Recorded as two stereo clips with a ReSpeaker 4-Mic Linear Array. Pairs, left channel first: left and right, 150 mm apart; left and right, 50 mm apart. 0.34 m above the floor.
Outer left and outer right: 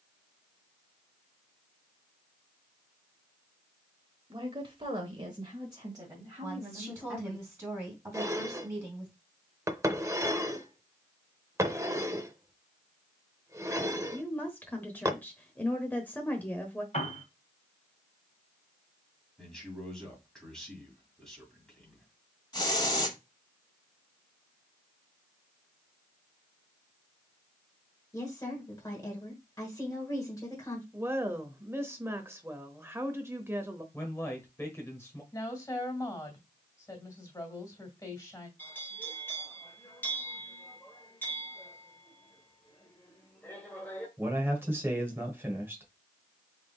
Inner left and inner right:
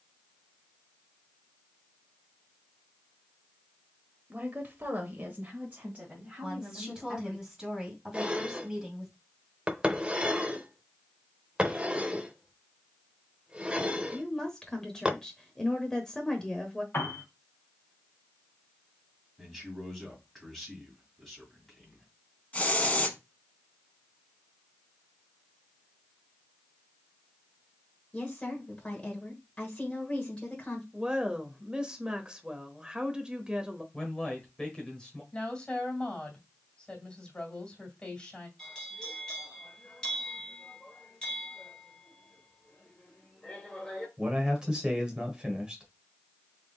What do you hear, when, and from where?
4.3 s a woman speaking: 35° right (ahead or behind), 1.2 m; by 7.4 s 15° right (ahead or behind), 2 m
6.4 s a woman speaking: 20° right (ahead or behind), 2.5 m
8.1 s dishes clattering: 20° right (ahead or behind), 0.5 m
14.1 s a woman speaking: 10° left (ahead or behind), 1.0 m
16.9 s a piano: 45° left (ahead or behind), 2.5 m
19.4 s a man speaking: 5° left (ahead or behind), 2.0 m
22.5 s a hiss: 30° left (ahead or behind), 1.0 m
28.1 s a woman speaking: 25° left (ahead or behind), 1.5 m
30.9 s a woman speaking: 15° right (ahead or behind), 0.9 m
33.9 s a man speaking: 15° left (ahead or behind), 1.1 m
35.3 s a woman speaking: 25° left (ahead or behind), 2 m
38.6 s a bell: 15° left (ahead or behind), 1.3 m
44.2 s a man speaking: 15° right (ahead or behind), 1.7 m